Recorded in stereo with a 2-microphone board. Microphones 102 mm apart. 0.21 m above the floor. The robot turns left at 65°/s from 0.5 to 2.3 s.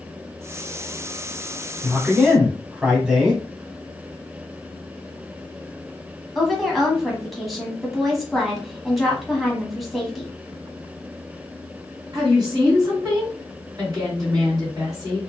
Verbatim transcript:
Knock again, cried they. Over their own fortification, the boys fled and dropped behind them for safety. Have you seen something? Again demanded Bessie.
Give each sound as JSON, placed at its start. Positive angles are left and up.
{"t": 1.8, "sound": "a man speaking", "azimuth_deg": -140, "distance_m": 1.1}
{"t": 6.3, "sound": "a woman speaking", "side_deg": 0, "distance_m": 1.3}
{"t": 12.1, "sound": "a woman speaking", "side_deg": -35, "distance_m": 2.0}